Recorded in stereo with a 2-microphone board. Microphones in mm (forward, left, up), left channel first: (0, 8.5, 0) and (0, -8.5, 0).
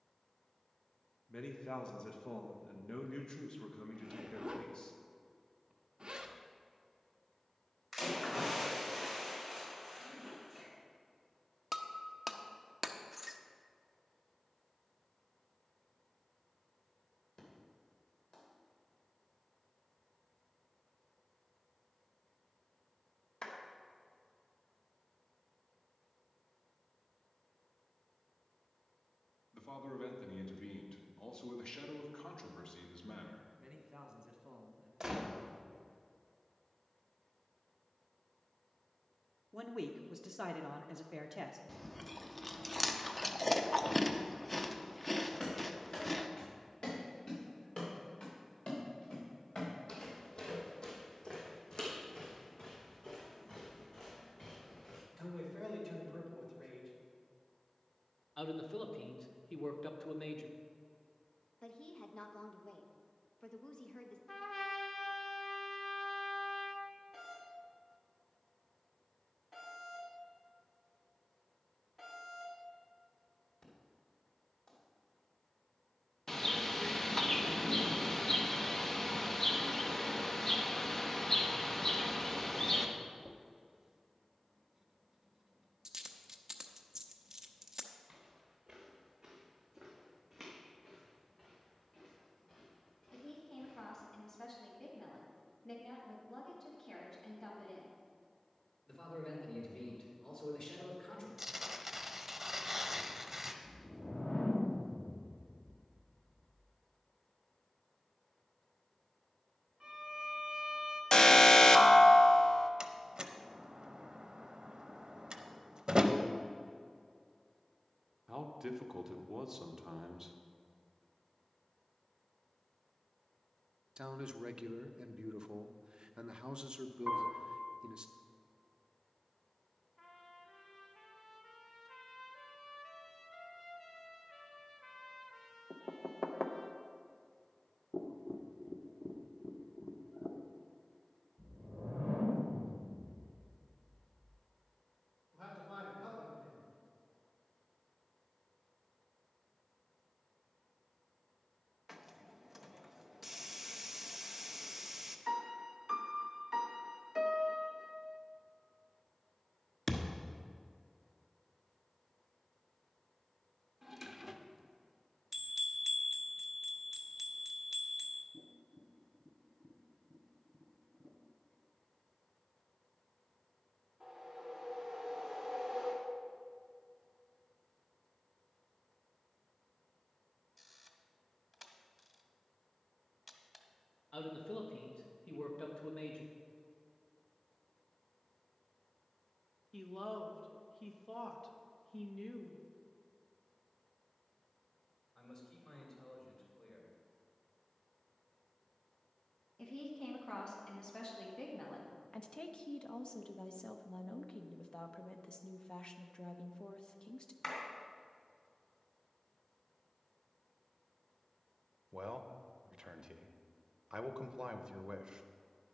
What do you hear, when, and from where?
1.3 s a man speaking: 60° left (ahead or behind), 1.0 m
3.9 s a zipper: 55° right (ahead or behind), 0.8 m
7.9 s a splash: 5° left (ahead or behind), 4.5 m
11.7 s breaking glass: 5° right (ahead or behind), 0.6 m
17.4 s an explosion: 70° left (ahead or behind), 2.5 m
23.4 s a clap: 85° left, 1.3 m
29.5 s a man speaking: 55° left (ahead or behind), 1.3 m
33.6 s a man speaking: 60° right (ahead or behind), 1.2 m
35.0 s a gunshot: 30° right (ahead or behind), 1.5 m
39.5 s a man speaking: 20° right (ahead or behind), 0.5 m
41.7 s chewing: 5° left (ahead or behind), 0.6 m
45.4 s running footsteps: 70° left (ahead or behind), 4.5 m; by 50.6 s 65° left (ahead or behind), 7.5 m
49.9 s footsteps: 55° left (ahead or behind), 2 m; by 55.0 s 65° left (ahead or behind), 5 m
55.2 s a man speaking: 10° left (ahead or behind), 3.5 m
58.4 s a man speaking: 25° left (ahead or behind), 1.0 m
61.6 s a woman speaking: 70° left (ahead or behind), 1.0 m
64.3 s a trumpet: 20° left (ahead or behind), 0.8 m
67.1 s a doorbell: 5° left (ahead or behind), 4 m
73.6 s an explosion: 45° left (ahead or behind), 2.5 m
76.3 s a bird: 30° left (ahead or behind), 0.9 m
83.2 s a dropped coin: 25° right (ahead or behind), 0.7 m
88.1 s footsteps: 45° right (ahead or behind), 4 m; by 94.1 s 55° left (ahead or behind), 6.5 m
93.1 s a woman speaking: 35° left (ahead or behind), 2 m
98.9 s a man speaking: 65° left (ahead or behind), 3.5 m
101.4 s tearing paper: 15° right (ahead or behind), 1.0 m
103.6 s a whoosh: 20° left (ahead or behind), 0.6 m
109.8 s a violin: 25° right (ahead or behind), 1.6 m
111.1 s an alarm: 40° left (ahead or behind), 0.7 m
112.8 s a door slam: 60° right (ahead or behind), 0.6 m
118.3 s a man speaking: 30° right (ahead or behind), 0.8 m
124.0 s a man speaking: 60° right (ahead or behind), 0.6 m
127.1 s a piano: 45° right (ahead or behind), 3.5 m
130.0 s a trumpet: 20° left (ahead or behind), 1.3 m
135.7 s knocking: 15° left (ahead or behind), 0.7 m
137.9 s tapping: 35° left (ahead or behind), 0.8 m
141.4 s a whoosh: 60° right (ahead or behind), 1.0 m
145.3 s a man speaking: 5° left (ahead or behind), 3.5 m
151.9 s a hiss: 15° right (ahead or behind), 0.7 m
155.3 s a piano: 20° right (ahead or behind), 0.6 m
159.9 s a thud: 20° left (ahead or behind), 1.0 m
163.8 s a drawer: 10° right (ahead or behind), 0.7 m
165.3 s a bell: 10° right (ahead or behind), 0.7 m
168.3 s tapping: 55° right (ahead or behind), 3 m
174.0 s a whoosh: 20° right (ahead or behind), 3 m
180.6 s a camera shutter: 10° left (ahead or behind), 1.0 m
184.1 s a man speaking: 70° left (ahead or behind), 1.4 m
189.7 s a woman speaking: 25° left (ahead or behind), 1.3 m
195.2 s a man speaking: 50° left (ahead or behind), 3 m
199.6 s a woman speaking: 60° left (ahead or behind), 1.6 m
202.1 s a woman speaking: 60° left (ahead or behind), 0.7 m
207.4 s a clap: 40° left (ahead or behind), 3 m
211.9 s a man speaking: 60° right (ahead or behind), 0.7 m